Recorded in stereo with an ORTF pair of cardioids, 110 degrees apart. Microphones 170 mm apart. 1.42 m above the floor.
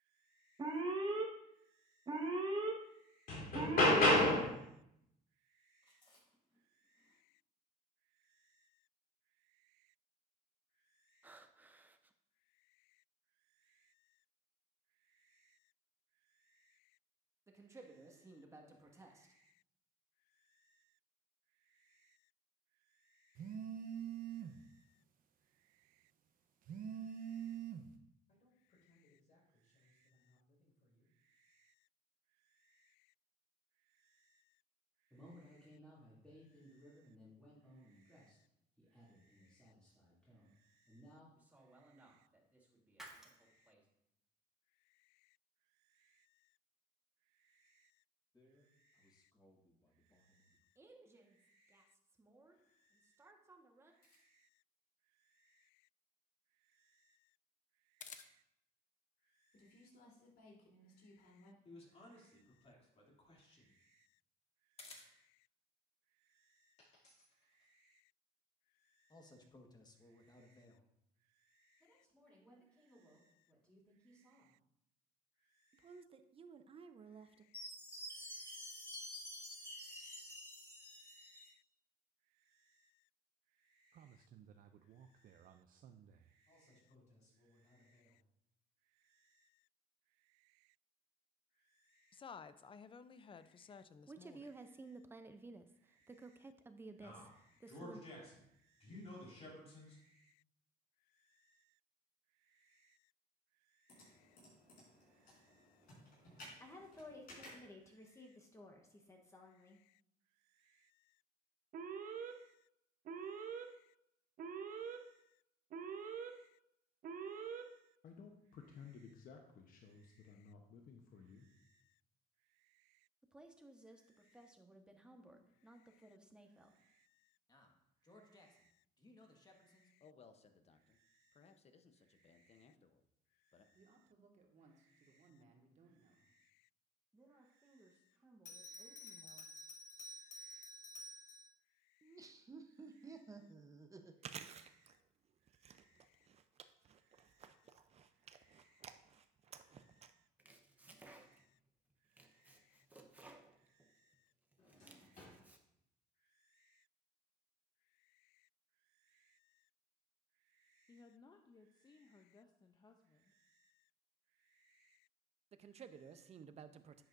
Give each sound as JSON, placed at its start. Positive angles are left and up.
{"t": 0.6, "sound": "an alarm", "azimuth_deg": -25, "distance_m": 1.4}
{"t": 3.3, "sound": "hammering", "azimuth_deg": 55, "distance_m": 3.0}
{"t": 5.8, "sound": "chewing", "azimuth_deg": 30, "distance_m": 4.0}
{"t": 11.2, "sound": "breathing", "azimuth_deg": -10, "distance_m": 0.5}
{"t": 17.5, "sound": "a man speaking", "azimuth_deg": -15, "distance_m": 1.7}
{"t": 23.4, "sound": "a phone buzzing", "azimuth_deg": -60, "distance_m": 0.8}
{"t": 28.3, "sound": "a man speaking", "azimuth_deg": 45, "distance_m": 5.0}
{"t": 35.1, "sound": "a man speaking", "azimuth_deg": 5, "distance_m": 3.0}
{"t": 41.4, "sound": "a man speaking", "azimuth_deg": -10, "distance_m": 3.0}
{"t": 43.0, "sound": "breaking glass", "azimuth_deg": -5, "distance_m": 1.7}
{"t": 48.3, "sound": "a man speaking", "azimuth_deg": 25, "distance_m": 5.5}
{"t": 50.8, "sound": "a woman speaking", "azimuth_deg": -15, "distance_m": 1.4}
{"t": 54.0, "sound": "a camera shutter", "azimuth_deg": 70, "distance_m": 5.0}
{"t": 58.0, "sound": "a camera shutter", "azimuth_deg": 45, "distance_m": 0.7}
{"t": 59.5, "sound": "a woman speaking", "azimuth_deg": 65, "distance_m": 3.5}
{"t": 61.6, "sound": "a man speaking", "azimuth_deg": 35, "distance_m": 3.0}
{"t": 64.8, "sound": "a camera shutter", "azimuth_deg": 35, "distance_m": 1.6}
{"t": 66.8, "sound": "a dropped coin", "azimuth_deg": 45, "distance_m": 5.5}
{"t": 69.1, "sound": "a man speaking", "azimuth_deg": 25, "distance_m": 1.5}
{"t": 71.8, "sound": "a woman speaking", "azimuth_deg": 5, "distance_m": 3.5}
{"t": 75.7, "sound": "a woman speaking", "azimuth_deg": -35, "distance_m": 0.7}
{"t": 77.5, "sound": "a chime", "azimuth_deg": 15, "distance_m": 4.0}
{"t": 83.9, "sound": "a man speaking", "azimuth_deg": -55, "distance_m": 0.5}
{"t": 86.5, "sound": "a man speaking", "azimuth_deg": 45, "distance_m": 5.0}
{"t": 92.1, "sound": "a woman speaking", "azimuth_deg": 30, "distance_m": 0.5}
{"t": 94.1, "sound": "a woman speaking", "azimuth_deg": -15, "distance_m": 0.5}
{"t": 97.0, "sound": "a man speaking", "azimuth_deg": 40, "distance_m": 4.5}
{"t": 103.9, "sound": "typing on a keyboard", "azimuth_deg": 60, "distance_m": 4.5}
{"t": 106.6, "sound": "a woman speaking", "azimuth_deg": 15, "distance_m": 1.1}
{"t": 111.7, "sound": "an alarm", "azimuth_deg": -55, "distance_m": 1.0}
{"t": 118.0, "sound": "a man speaking", "azimuth_deg": 55, "distance_m": 1.0}
{"t": 123.2, "sound": "a woman speaking", "azimuth_deg": -5, "distance_m": 1.2}
{"t": 127.5, "sound": "a man speaking", "azimuth_deg": 25, "distance_m": 1.6}
{"t": 130.0, "sound": "a man speaking", "azimuth_deg": 40, "distance_m": 0.9}
{"t": 133.8, "sound": "a man speaking", "azimuth_deg": -45, "distance_m": 1.8}
{"t": 137.1, "sound": "a woman speaking", "azimuth_deg": -10, "distance_m": 1.1}
{"t": 138.4, "sound": "a bell", "azimuth_deg": 50, "distance_m": 1.1}
{"t": 142.0, "sound": "laughter", "azimuth_deg": -20, "distance_m": 0.8}
{"t": 144.2, "sound": "chewing", "azimuth_deg": -40, "distance_m": 0.5}
{"t": 150.4, "sound": "chopping", "azimuth_deg": -10, "distance_m": 0.9}
{"t": 154.6, "sound": "a drawer", "azimuth_deg": 50, "distance_m": 4.5}
{"t": 160.9, "sound": "a woman speaking", "azimuth_deg": 25, "distance_m": 0.6}
{"t": 165.5, "sound": "a man speaking", "azimuth_deg": -40, "distance_m": 0.6}